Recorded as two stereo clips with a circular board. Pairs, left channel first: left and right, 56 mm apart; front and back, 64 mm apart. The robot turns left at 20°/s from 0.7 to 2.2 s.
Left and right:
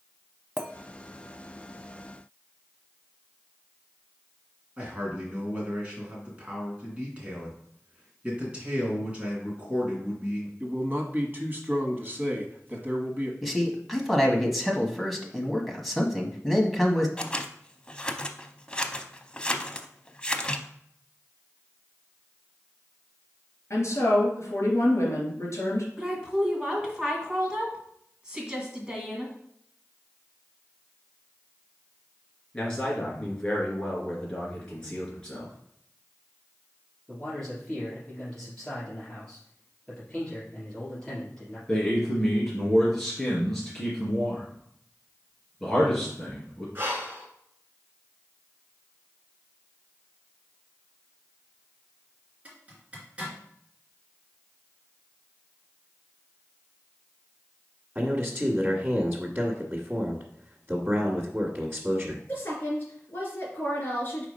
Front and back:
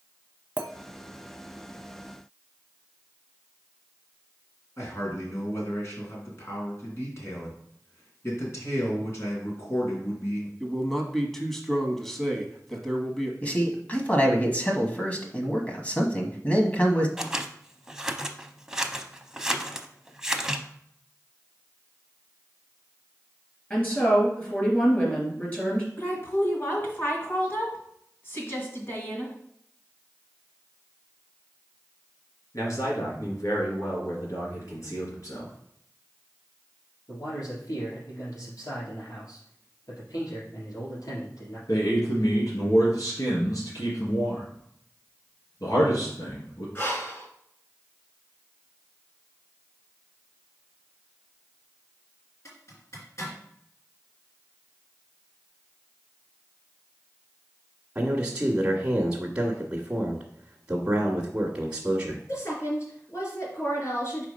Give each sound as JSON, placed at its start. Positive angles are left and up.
{"t": 0.6, "sound": "a clink", "azimuth_deg": -155, "distance_m": 0.6}
{"t": 4.8, "sound": "a man speaking", "azimuth_deg": -25, "distance_m": 2.5}
{"t": 10.6, "sound": "a man speaking", "azimuth_deg": -85, "distance_m": 1.1}
{"t": 13.4, "sound": "a man speaking", "azimuth_deg": -5, "distance_m": 1.0}
{"t": 17.2, "sound": "scissors", "azimuth_deg": 120, "distance_m": 0.5}
{"t": 23.7, "sound": "a woman speaking", "azimuth_deg": 60, "distance_m": 3.0}
{"t": 26.0, "sound": "a woman speaking", "azimuth_deg": -20, "distance_m": 2.0}
{"t": 32.5, "sound": "a man speaking", "azimuth_deg": 15, "distance_m": 2.5}
{"t": 37.1, "sound": "a man speaking", "azimuth_deg": 10, "distance_m": 3.5}
{"t": 41.7, "sound": "a man speaking", "azimuth_deg": 5, "distance_m": 2.5}
{"t": 46.8, "sound": "breathing", "azimuth_deg": -45, "distance_m": 1.5}
{"t": 52.5, "sound": "a zipper", "azimuth_deg": -25, "distance_m": 3.0}
{"t": 58.0, "sound": "a man speaking", "azimuth_deg": -110, "distance_m": 1.3}
{"t": 62.3, "sound": "a woman speaking", "azimuth_deg": 35, "distance_m": 3.0}